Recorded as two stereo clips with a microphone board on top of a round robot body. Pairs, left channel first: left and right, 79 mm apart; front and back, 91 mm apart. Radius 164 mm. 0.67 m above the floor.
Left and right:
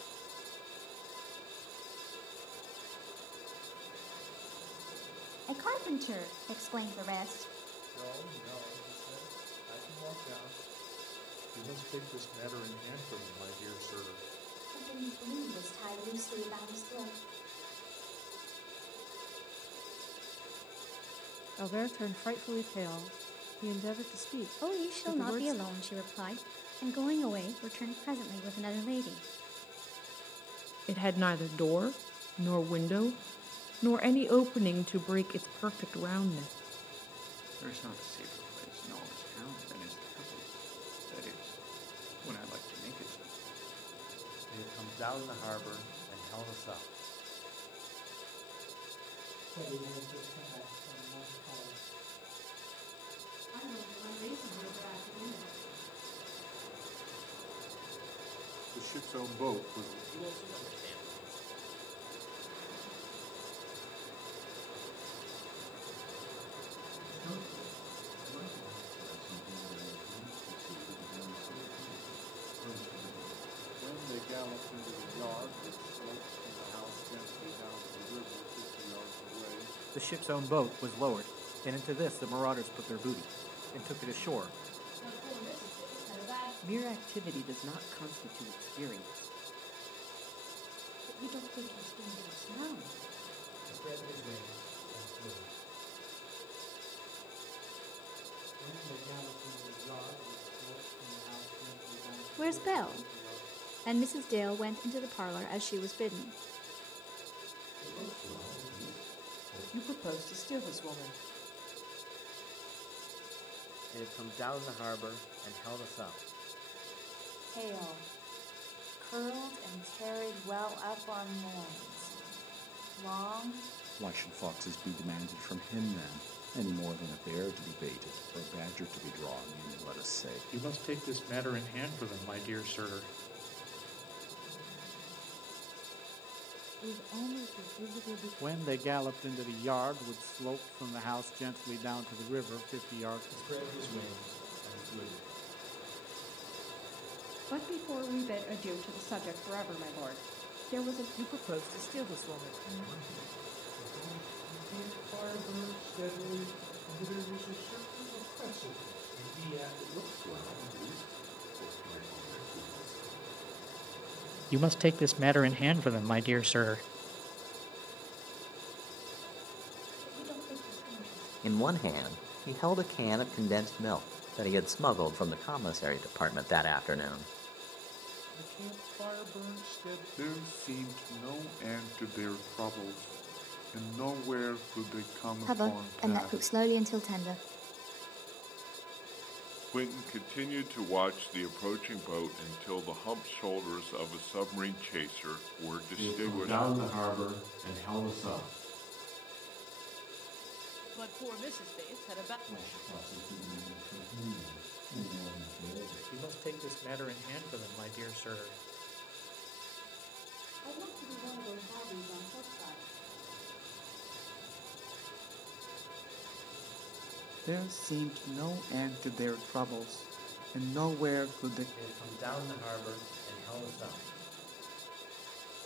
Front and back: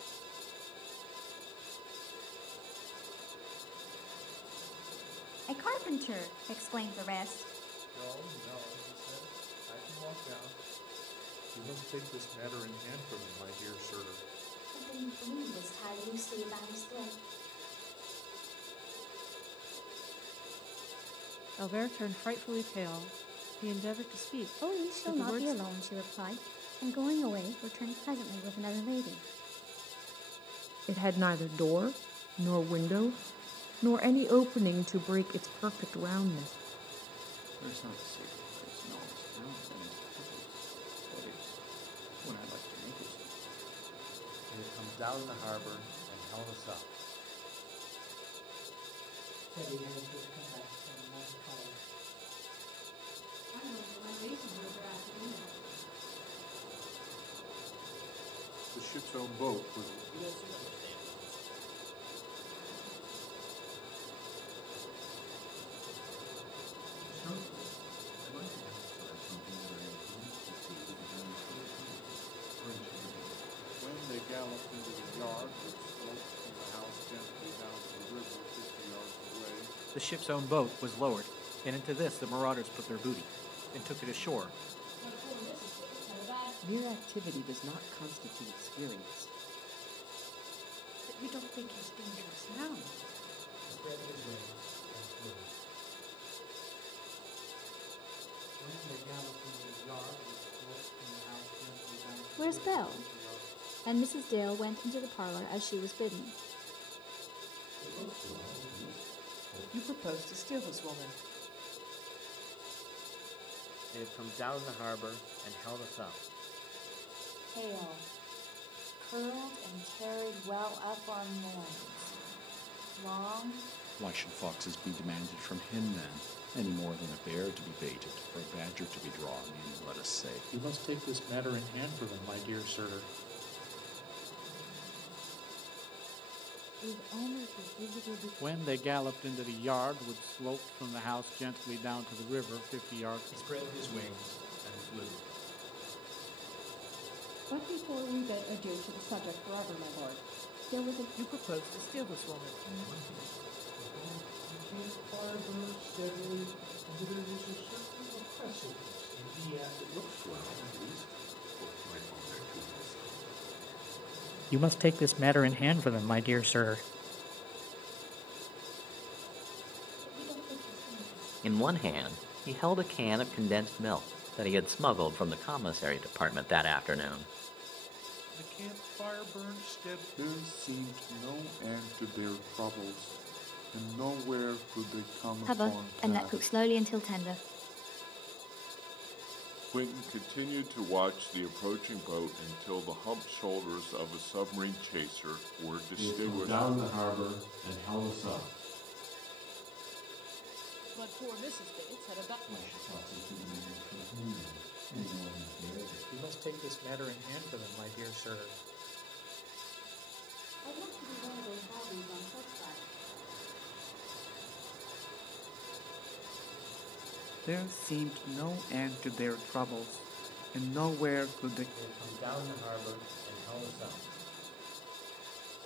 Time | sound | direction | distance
5.5 | a woman speaking | 60° right | 1.8 m
7.9 | a man speaking | 130° right | 6 m
11.5 | a man speaking | 125° right | 2.5 m
14.7 | a woman speaking | 50° right | 4.5 m
21.6 | a woman speaking | 70° left | 0.6 m
24.6 | a woman speaking | 170° left | 1.0 m
30.9 | a woman speaking | 145° left | 0.6 m
37.6 | a man speaking | 170° right | 1.7 m
44.5 | a man speaking | 140° left | 1.8 m
49.5 | a man speaking | 125° right | 8 m
53.5 | a woman speaking | 150° right | 7.5 m
58.8 | a man speaking | 50° right | 1.8 m
60.1 | a man speaking | 170° right | 3.5 m
67.1 | a man speaking | 85° right | 8 m
73.8 | a man speaking | 60° right | 2.5 m
80.0 | a man speaking | 100° right | 1.0 m
85.0 | a woman speaking | 165° right | 6.5 m
86.6 | a man speaking | 155° right | 1.5 m
91.1 | a woman speaking | 85° right | 1.8 m
93.7 | a man speaking | 45° right | 4.5 m
98.6 | a man speaking | 125° right | 8.5 m
102.4 | a woman speaking | 10° left | 0.8 m
107.8 | a man speaking | 175° left | 6.5 m
109.7 | a woman speaking | 130° left | 1.6 m
113.9 | a man speaking | 60° left | 1.0 m
117.5 | a woman speaking | 150° right | 2.5 m
124.0 | a man speaking | 95° right | 1.1 m
130.5 | a man speaking | 160° left | 2.0 m
136.8 | a woman speaking | 120° right | 1.2 m
138.4 | a man speaking | 120° right | 0.9 m
143.3 | a man speaking | 90° right | 5 m
147.5 | a woman speaking | 175° right | 1.5 m
151.2 | a woman speaking | 55° right | 0.8 m
152.6 | a man speaking | 150° left | 8.5 m
154.5 | a man speaking | 155° right | 4 m
159.8 | a man speaking | 90° right | 2.5 m
164.5 | a man speaking | 30° right | 0.7 m
170.1 | a woman speaking | 170° right | 5.5 m
171.4 | a man speaking | 110° left | 1.0 m
178.3 | a man speaking | 85° right | 1.5 m
180.2 | a man speaking | 155° left | 1.3 m
185.5 | a woman speaking | 70° right | 1.2 m
189.7 | a man speaking | 155° left | 1.0 m
196.0 | a man speaking | 165° right | 6.5 m
200.9 | a woman speaking | 165° left | 1.4 m
202.5 | a man speaking | 125° right | 6 m
206.1 | a man speaking | 145° left | 1.6 m
210.6 | a woman speaking | 70° right | 3.5 m
217.4 | a man speaking | 65° right | 1.1 m
221.8 | a man speaking | 155° left | 4.5 m